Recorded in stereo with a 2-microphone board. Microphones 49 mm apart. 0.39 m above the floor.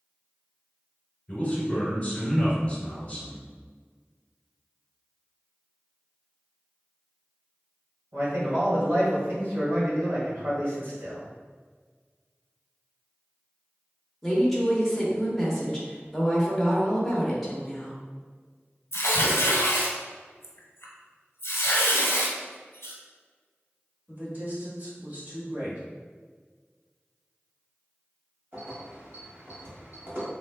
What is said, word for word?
You will see burn soon enough, Miss Mallison. When I think of all the delightful things you are going to do, I can hardly sit still. Lady Julia sent you a message, though I forgot all about it till now. The distance was too great.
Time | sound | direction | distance
1.3 | a man speaking | 30° left (ahead or behind) | 1.6 m
8.1 | a man speaking | 55° right (ahead or behind) | 1.8 m
14.2 | a woman speaking | 5° left (ahead or behind) | 0.8 m
18.9 | tearing paper | 65° left (ahead or behind) | 0.9 m
24.1 | a woman speaking | 35° right (ahead or behind) | 1.4 m
28.5 | keys jangling | 40° right (ahead or behind) | 1.6 m